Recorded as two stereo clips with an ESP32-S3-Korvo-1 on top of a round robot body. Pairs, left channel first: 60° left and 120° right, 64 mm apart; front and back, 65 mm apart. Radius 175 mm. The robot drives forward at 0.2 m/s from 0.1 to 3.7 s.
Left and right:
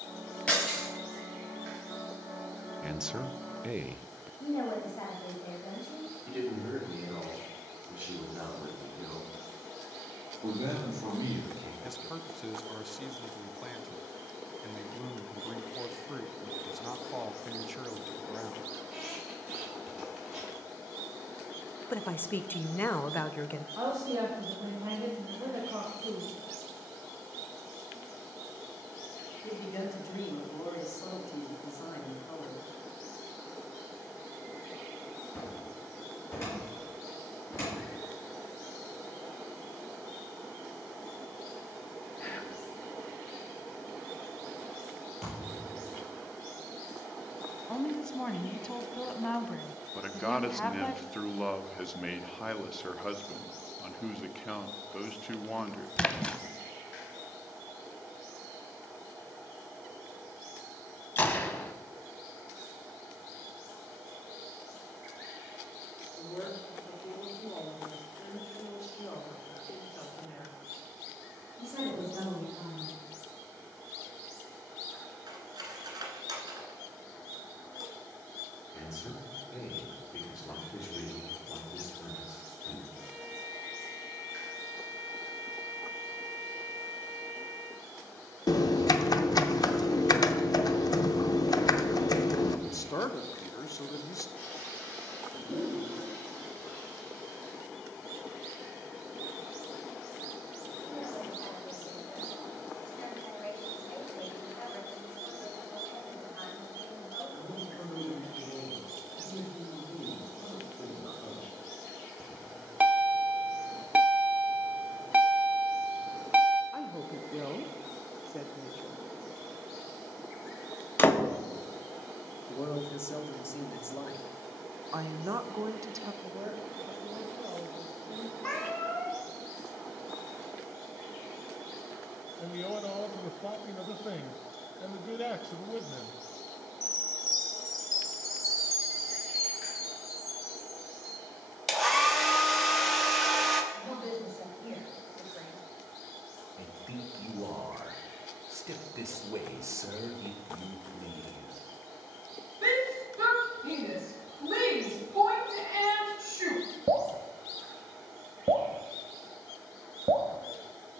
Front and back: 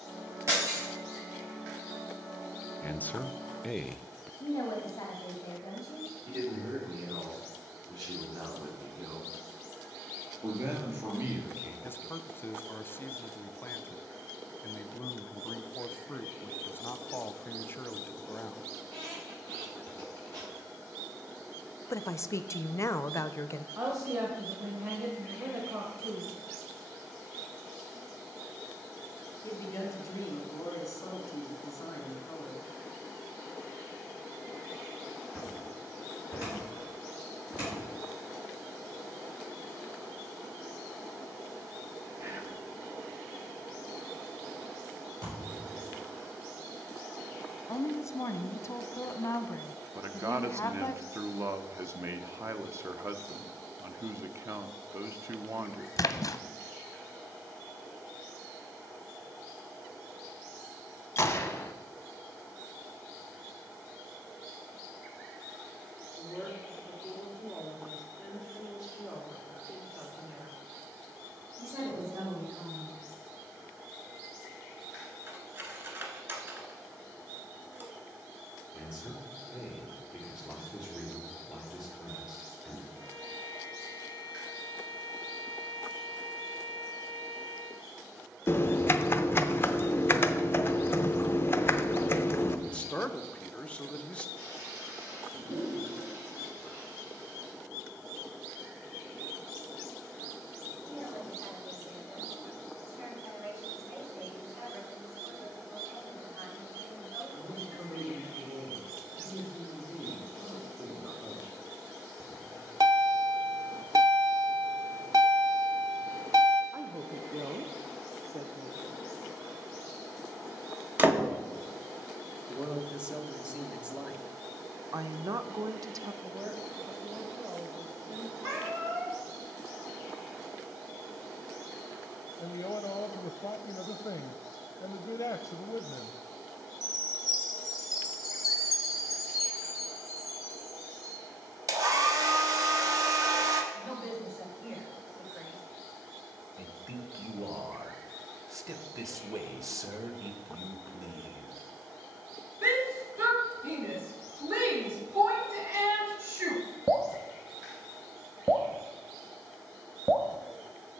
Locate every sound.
0.5 s breaking glass: 135° left, 4.5 m
2.8 s a man speaking: 40° right, 0.5 m; by 4.3 s 80° right, 0.5 m
4.4 s a woman speaking: 40° left, 1.5 m
6.2 s a man speaking: 170° left, 3 m
10.4 s a man speaking: 135° right, 3 m
11.8 s a man speaking: 30° right, 0.7 m
18.8 s a squeak: 160° left, 2.5 m
21.9 s a woman speaking: 15° left, 0.5 m
23.8 s a woman speaking: 155° right, 1.6 m
29.4 s a man speaking: 35° left, 2 m
35.3 s a cupboard door: 115° left, 4 m
42.2 s whispering: 125° left, 1.3 m
45.2 s a thud: 150° left, 3.5 m
47.7 s a woman speaking: 10° right, 0.8 m
50.0 s a man speaking: 145° left, 0.7 m
56.0 s a splash: 10° right, 0.6 m
61.2 s a gunshot: 20° left, 1.2 m
66.2 s a woman speaking: 100° left, 3 m
71.6 s a woman speaking: 165° right, 3 m
75.3 s cutlery clinking: 130° right, 1.6 m
78.7 s a man speaking: 100° left, 3.5 m
82.9 s a violin: 155° left, 5 m
88.5 s typing on a keyboard: 55° left, 0.6 m
92.7 s a man speaking: 65° left, 0.8 m
94.4 s a toilet flushing: 130° left, 4.5 m
100.8 s a woman speaking: 125° left, 4.5 m
107.3 s a man speaking: 125° left, 3 m
112.2 s a bell: 175° left, 1.3 m
116.7 s a woman speaking: 155° left, 0.6 m
121.0 s a door slam: 120° left, 1.0 m
122.5 s a man speaking: 105° left, 1.0 m
124.9 s a woman speaking: 155° right, 0.5 m
126.2 s a woman speaking: 140° right, 0.9 m
128.4 s a cat meowing: 125° left, 1.9 m
132.4 s a man speaking: 20° right, 0.5 m
136.8 s a chime: 100° left, 3.5 m
141.7 s a hair dryer: 150° left, 1.0 m
143.7 s a woman speaking: 110° left, 4.5 m
146.6 s a man speaking: 155° right, 1.2 m
152.6 s a shout: 145° right, 4 m
156.9 s dripping: 115° right, 0.6 m